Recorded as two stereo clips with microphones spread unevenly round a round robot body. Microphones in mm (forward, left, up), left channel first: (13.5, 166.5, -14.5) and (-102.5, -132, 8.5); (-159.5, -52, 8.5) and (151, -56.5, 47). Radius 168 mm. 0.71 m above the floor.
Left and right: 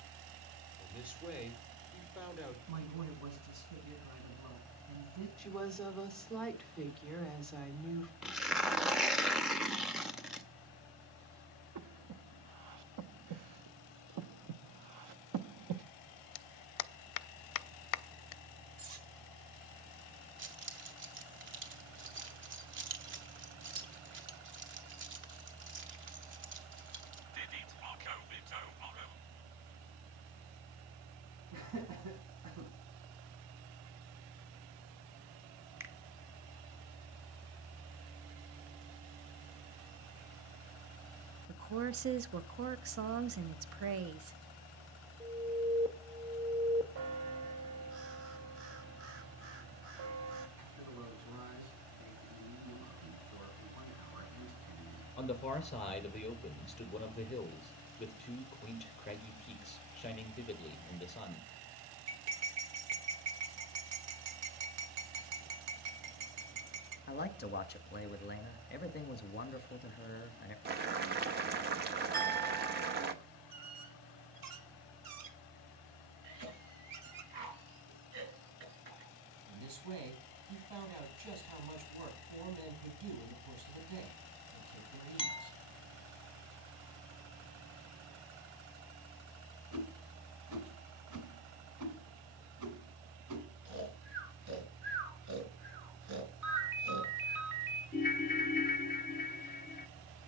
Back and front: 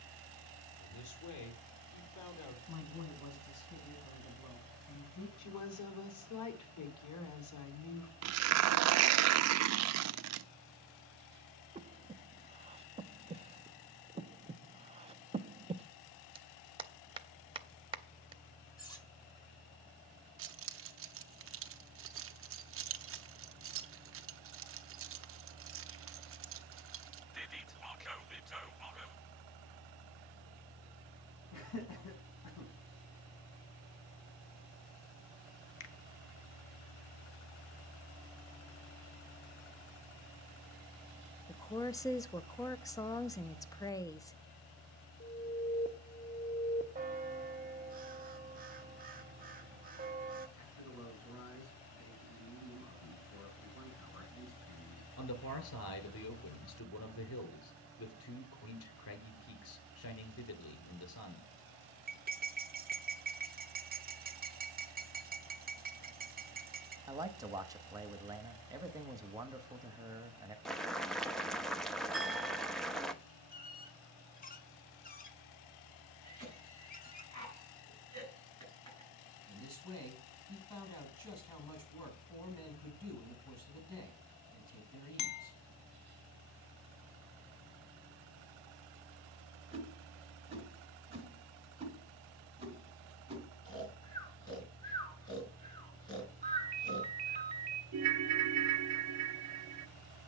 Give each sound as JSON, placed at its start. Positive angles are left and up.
{"t": 0.8, "sound": "a man speaking", "azimuth_deg": 160, "distance_m": 2.5}
{"t": 2.7, "sound": "a man speaking", "azimuth_deg": -140, "distance_m": 7.0}
{"t": 5.4, "sound": "a woman speaking", "azimuth_deg": 155, "distance_m": 2.0}
{"t": 8.2, "sound": "tearing paper", "azimuth_deg": -20, "distance_m": 0.6}
{"t": 11.8, "sound": "breathing", "azimuth_deg": -75, "distance_m": 0.5}
{"t": 16.4, "sound": "a clap", "azimuth_deg": 75, "distance_m": 0.6}
{"t": 18.8, "sound": "cutlery clinking", "azimuth_deg": -105, "distance_m": 4.0}
{"t": 20.4, "sound": "keys jangling", "azimuth_deg": -50, "distance_m": 1.0}
{"t": 27.3, "sound": "whispering", "azimuth_deg": -95, "distance_m": 0.8}
{"t": 31.5, "sound": "laughter", "azimuth_deg": -150, "distance_m": 5.0}
{"t": 35.8, "sound": "a finger snap", "azimuth_deg": 165, "distance_m": 1.0}
{"t": 41.5, "sound": "a woman speaking", "azimuth_deg": -120, "distance_m": 0.7}
{"t": 45.2, "sound": "an alarm", "azimuth_deg": 170, "distance_m": 1.2}
{"t": 47.0, "sound": "a bell", "azimuth_deg": -65, "distance_m": 1.1}
{"t": 50.6, "sound": "a man speaking", "azimuth_deg": -135, "distance_m": 6.5}
{"t": 55.2, "sound": "a man speaking", "azimuth_deg": 135, "distance_m": 3.0}
{"t": 62.1, "sound": "cutlery clinking", "azimuth_deg": -65, "distance_m": 1.0}
{"t": 67.1, "sound": "a man speaking", "azimuth_deg": 80, "distance_m": 0.9}
{"t": 70.7, "sound": "boiling", "azimuth_deg": -110, "distance_m": 1.0}
{"t": 72.1, "sound": "a clink", "azimuth_deg": -120, "distance_m": 5.0}
{"t": 73.5, "sound": "a squeak", "azimuth_deg": -115, "distance_m": 1.2}
{"t": 76.2, "sound": "a cough", "azimuth_deg": -110, "distance_m": 6.5}
{"t": 79.5, "sound": "a man speaking", "azimuth_deg": -105, "distance_m": 5.5}
{"t": 85.2, "sound": "a clink", "azimuth_deg": 145, "distance_m": 0.9}
{"t": 89.7, "sound": "a whoosh", "azimuth_deg": -70, "distance_m": 2.0}
{"t": 93.7, "sound": "snoring", "azimuth_deg": -105, "distance_m": 5.5}
{"t": 96.4, "sound": "a ringtone", "azimuth_deg": -70, "distance_m": 2.0}
{"t": 97.9, "sound": "a ringtone", "azimuth_deg": 20, "distance_m": 0.7}